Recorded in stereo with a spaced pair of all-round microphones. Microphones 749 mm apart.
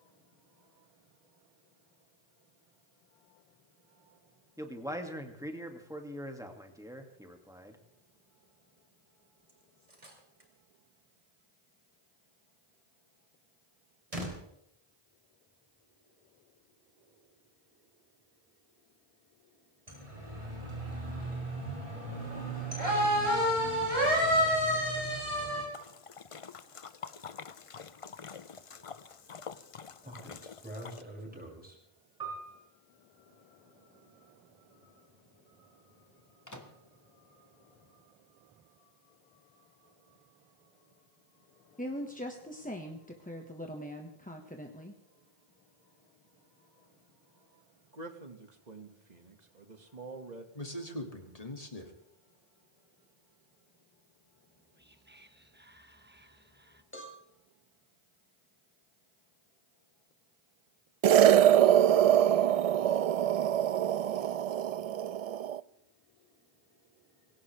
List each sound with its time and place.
4.6 s a man speaking: 5° right (ahead or behind), 2 m
9.5 s cutlery clinking: 70° right (ahead or behind), 3.5 m
14.1 s a door slam: 50° right (ahead or behind), 3.5 m
19.9 s a siren: 50° right (ahead or behind), 6 m
25.7 s a splash: 50° left (ahead or behind), 0.7 m
30.0 s a man speaking: 10° right (ahead or behind), 6 m
32.2 s a piano: 55° right (ahead or behind), 6 m
36.5 s a microwave: 25° left (ahead or behind), 1.4 m
41.8 s a woman speaking: 10° left (ahead or behind), 1.4 m
47.9 s a man speaking: 65° right (ahead or behind), 2 m
50.5 s a man speaking: 55° left (ahead or behind), 2.5 m
54.4 s whispering: 15° right (ahead or behind), 1.5 m
56.9 s a cowbell: 15° left (ahead or behind), 3 m
61.0 s an explosion: 55° right (ahead or behind), 0.5 m